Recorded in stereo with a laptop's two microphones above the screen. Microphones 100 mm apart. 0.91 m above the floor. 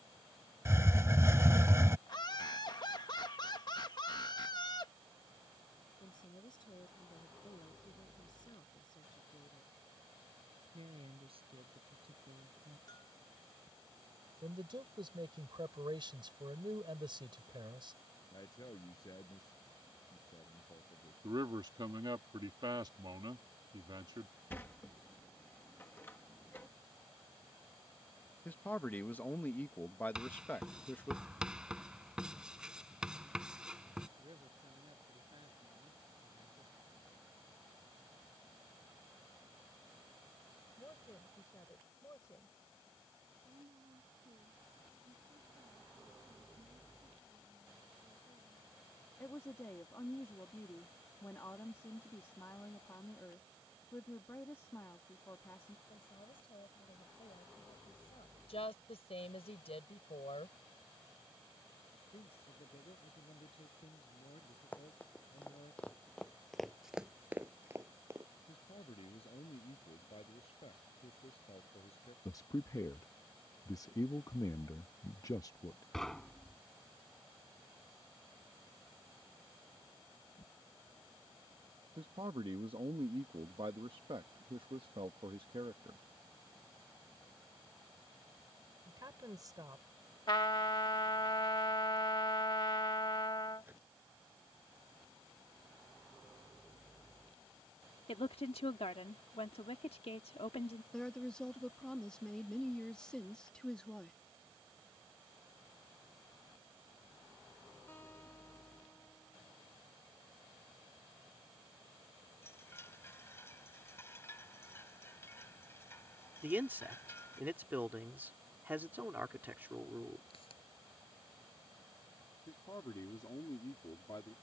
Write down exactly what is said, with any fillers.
Inside his turret, he read below he went himself in search of David. Mary understood the particular hint. When the Duke was making preparations for a new embassy to Paris, "I tell you, Sadness," he said impulsively. "The river's coming up pretty fast, Mona," he ventured. His poverty was only equaled by the respect which was... "The river's coming up pretty fast, Mona," he ventured. "Morton," he shouted. "Morton!" "I know him too. I'm so glad that he said as nice things about me as they did." It was a day of unusual beauty, when autumn seemed to be smiling upon the earth with her brightest smiles before passing. Inside his turret, he read below he went himself, just the same as he did before. "Please," said the beggar, "we can undertake things more difficult and more..." His poverty was only equaled by the respect which was felt for his character. Thus prepared, this able commander knew just what... His poverty was only equaled by the respect which was felt for his character. He tapped on his stop. It looked into a garden, whence a wicket gate opened in... "They are the result of a promise made many years since to his wife." The insect, in its buildings, has its own architectural rules. His poverty was only equaled by the...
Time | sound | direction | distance
0.7 | a hiss | 25° right (ahead or behind) | ?
2.1 | laughter | 45° left (ahead or behind) | ?
6.0 | a woman speaking | 50° left (ahead or behind) | ?
10.7 | a woman speaking | 65° right (ahead or behind) | ?
12.9 | a bell | 45° left (ahead or behind) | ?
14.4 | a man speaking | 50° right (ahead or behind) | ?
18.3 | a man speaking | 45° left (ahead or behind) | ?
21.2 | a man speaking | 50° right (ahead or behind) | ?
24.5 | a sliding door | 20° left (ahead or behind) | ?
28.4 | a man speaking | 15° left (ahead or behind) | ?
30.1 | writing | 10° right (ahead or behind) | ?
34.2 | a man speaking | 50° right (ahead or behind) | ?
40.8 | a woman speaking | 30° left (ahead or behind) | ?
43.5 | a woman speaking | 60° right (ahead or behind) | ?
49.2 | a woman speaking | 25° left (ahead or behind) | ?
55.9 | a woman speaking | 65° left (ahead or behind) | ?
58.5 | a woman speaking | 80° left | ?
61.9 | a man speaking | 90° left | ?
64.7 | running footsteps | 20° left (ahead or behind) | ?
68.5 | a man speaking | 75° left (ahead or behind) | ?
72.2 | a man speaking | 35° left (ahead or behind) | ?
75.9 | knocking | 5° left (ahead or behind) | ?
80.4 | a whoosh | 65° left (ahead or behind) | ?
82.0 | a man speaking | 60° right (ahead or behind) | ?
88.9 | a woman speaking | 40° right (ahead or behind) | ?
90.3 | a trumpet | 50° left (ahead or behind) | ?
93.6 | a microwave | 20° right (ahead or behind) | ?
98.1 | a woman speaking | 75° left (ahead or behind) | ?
100.9 | a woman speaking | 10° left (ahead or behind) | ?
107.9 | a guitar | 20° left (ahead or behind) | ?
112.4 | a chime | 25° left (ahead or behind) | ?
116.4 | a man speaking | 20° right (ahead or behind) | ?
120.3 | a pop | 65° left (ahead or behind) | ?
122.5 | a man speaking | 45° left (ahead or behind) | ?